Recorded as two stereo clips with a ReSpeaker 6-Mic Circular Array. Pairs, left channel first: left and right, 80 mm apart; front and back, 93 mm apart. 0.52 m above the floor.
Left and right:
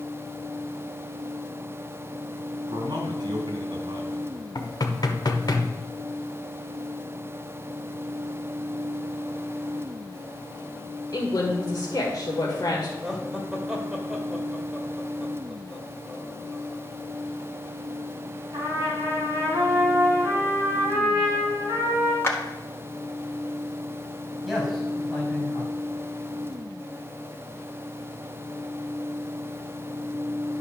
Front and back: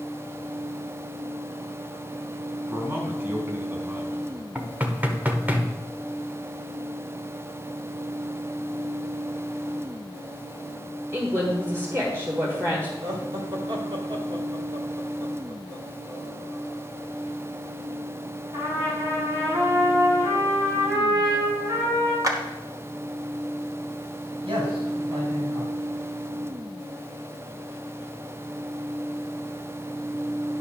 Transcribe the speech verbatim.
For a moment, the opening of the mouth. England was a sketch of what France. Yes.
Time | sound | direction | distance
2.7 | a man speaking | 120° right | 3.5 m
4.5 | knocking | 110° left | 0.9 m
11.1 | a woman speaking | 125° left | 1.6 m
13.0 | laughter | 175° right | 1.9 m
18.5 | a trumpet | 135° right | 4 m
22.2 | a clap | 140° left | 1.1 m
24.4 | a man speaking | straight behind | 4 m